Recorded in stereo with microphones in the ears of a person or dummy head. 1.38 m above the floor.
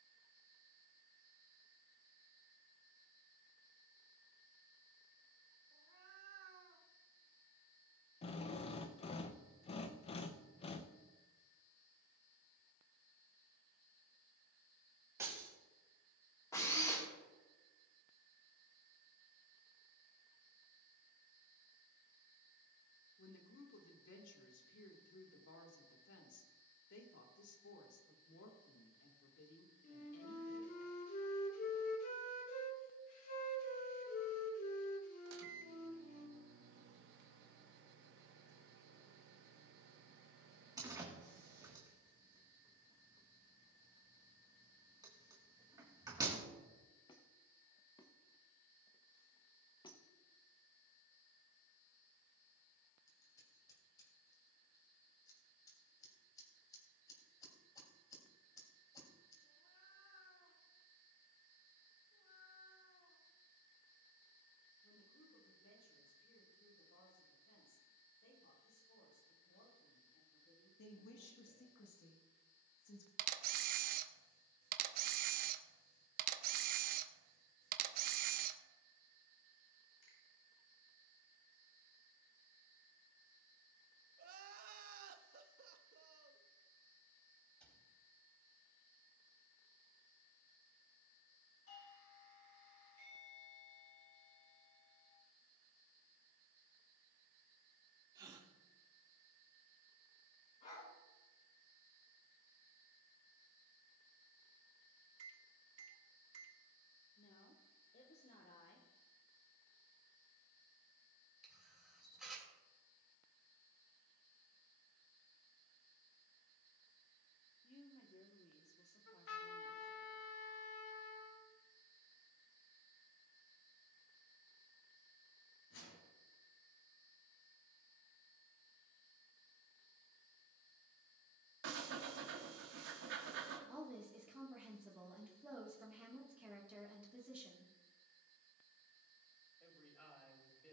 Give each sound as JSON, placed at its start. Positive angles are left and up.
{"t": 5.7, "sound": "a cat meowing", "side_deg": -55, "distance_m": 1.3}
{"t": 8.2, "sound": "a drill", "side_deg": 30, "distance_m": 0.6}
{"t": 15.2, "sound": "breaking glass", "side_deg": -20, "distance_m": 2.5}
{"t": 16.5, "sound": "a drill", "side_deg": 15, "distance_m": 3.0}
{"t": 23.2, "sound": "a woman speaking", "side_deg": 75, "distance_m": 1.8}
{"t": 29.8, "sound": "a flute", "side_deg": 50, "distance_m": 1.8}
{"t": 35.2, "sound": "a microwave", "side_deg": -65, "distance_m": 1.1}
{"t": 40.8, "sound": "a door slam", "side_deg": -25, "distance_m": 1.6}
{"t": 47.1, "sound": "a squeak", "side_deg": 25, "distance_m": 1.0}
{"t": 53.1, "sound": "scissors", "side_deg": 25, "distance_m": 3.0}
{"t": 59.4, "sound": "a cat meowing", "side_deg": 70, "distance_m": 4.5}
{"t": 64.8, "sound": "a woman speaking", "side_deg": 75, "distance_m": 5.0}
{"t": 70.8, "sound": "a woman speaking", "side_deg": 65, "distance_m": 1.4}
{"t": 73.2, "sound": "a camera shutter", "side_deg": -50, "distance_m": 0.9}
{"t": 80.0, "sound": "a finger snap", "side_deg": 75, "distance_m": 5.0}
{"t": 84.2, "sound": "crying", "side_deg": -50, "distance_m": 0.8}
{"t": 87.6, "sound": "a cupboard door", "side_deg": 10, "distance_m": 4.0}
{"t": 91.7, "sound": "a doorbell", "side_deg": 80, "distance_m": 4.5}
{"t": 98.2, "sound": "a gasp", "side_deg": -20, "distance_m": 2.0}
{"t": 100.6, "sound": "a dog barking", "side_deg": 40, "distance_m": 4.0}
{"t": 105.2, "sound": "a microwave", "side_deg": -85, "distance_m": 0.8}
{"t": 107.2, "sound": "a woman speaking", "side_deg": 40, "distance_m": 1.3}
{"t": 111.4, "sound": "a camera shutter", "side_deg": 0, "distance_m": 2.5}
{"t": 117.6, "sound": "a woman speaking", "side_deg": 35, "distance_m": 1.2}
{"t": 119.1, "sound": "a trumpet", "side_deg": 65, "distance_m": 1.5}
{"t": 125.7, "sound": "a whoosh", "side_deg": 80, "distance_m": 5.5}
{"t": 131.6, "sound": "breathing", "side_deg": -70, "distance_m": 1.5}
{"t": 133.7, "sound": "a woman speaking", "side_deg": -5, "distance_m": 1.7}
{"t": 139.6, "sound": "a man speaking", "side_deg": 0, "distance_m": 3.0}